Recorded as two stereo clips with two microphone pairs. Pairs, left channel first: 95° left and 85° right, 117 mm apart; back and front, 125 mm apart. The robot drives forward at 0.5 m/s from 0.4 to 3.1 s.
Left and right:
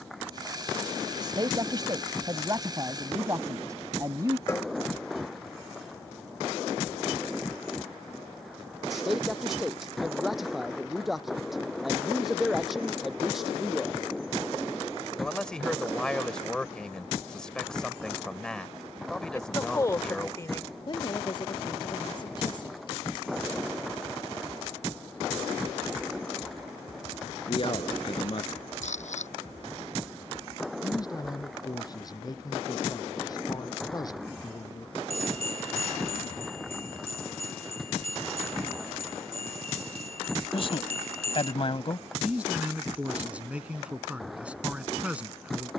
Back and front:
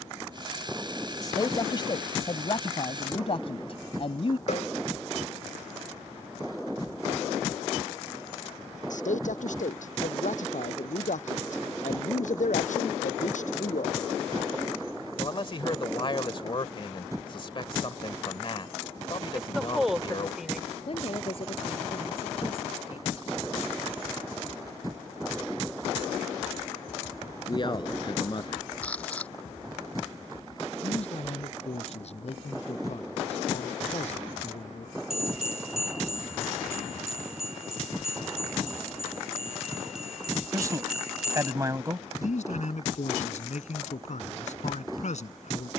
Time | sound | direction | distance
1.2 | a man speaking | 130° right | ?
4.5 | a cowbell | 160° left | ?
8.9 | a man speaking | 175° right | ?
15.2 | a man speaking | 175° left | ?
19.4 | a woman speaking | 85° left | ?
20.9 | a woman speaking | 140° left | ?
27.5 | a man speaking | 130° left | ?
28.8 | a camera shutter | 105° left | ?
30.8 | a man speaking | 150° left | ?
35.1 | a bell | 85° right | ?
40.5 | a man speaking | 60° left | ?
42.2 | a man speaking | 165° right | ?